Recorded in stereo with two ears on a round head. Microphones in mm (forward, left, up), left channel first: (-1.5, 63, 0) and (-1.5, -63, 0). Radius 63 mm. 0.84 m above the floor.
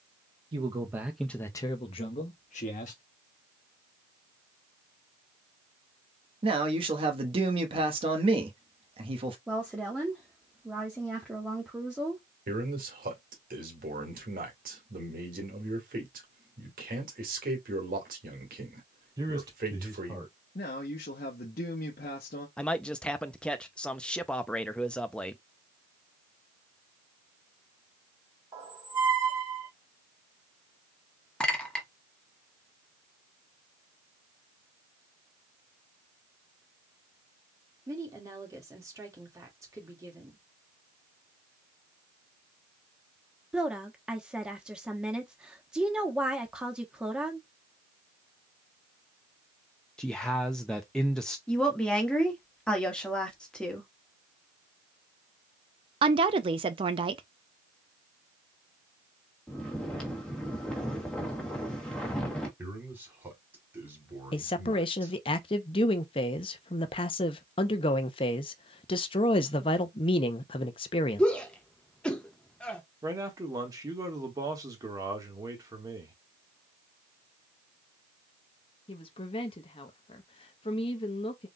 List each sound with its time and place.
0.5 s a man speaking: 35° right (ahead or behind), 0.8 m; by 3.0 s 60° left (ahead or behind), 1.5 m
6.4 s a man speaking: 40° right (ahead or behind), 1.1 m
9.5 s a woman speaking: 5° right (ahead or behind), 1.3 m
12.5 s a man speaking: 65° right (ahead or behind), 2 m
19.2 s a man speaking: 30° right (ahead or behind), 3 m
20.6 s a man speaking: 70° left (ahead or behind), 0.9 m
22.6 s a man speaking: 5° left (ahead or behind), 0.5 m
28.5 s a squeak: 25° right (ahead or behind), 1.0 m
31.4 s a clink: 5° left (ahead or behind), 0.8 m
37.9 s a woman speaking: 20° right (ahead or behind), 1.8 m
43.5 s a woman speaking: 5° right (ahead or behind), 1.0 m
50.0 s a man speaking: 5° left (ahead or behind), 0.5 m
51.5 s a woman speaking: 5° left (ahead or behind), 1.3 m
56.0 s a woman speaking: 40° right (ahead or behind), 0.6 m
59.5 s snoring: 5° left (ahead or behind), 1.2 m
62.6 s a man speaking: 15° right (ahead or behind), 2.5 m
64.3 s a man speaking: 35° left (ahead or behind), 0.6 m
71.2 s a shout: 5° left (ahead or behind), 1.0 m
73.0 s a man speaking: 25° right (ahead or behind), 1.3 m
78.9 s a woman speaking: 40° left (ahead or behind), 0.9 m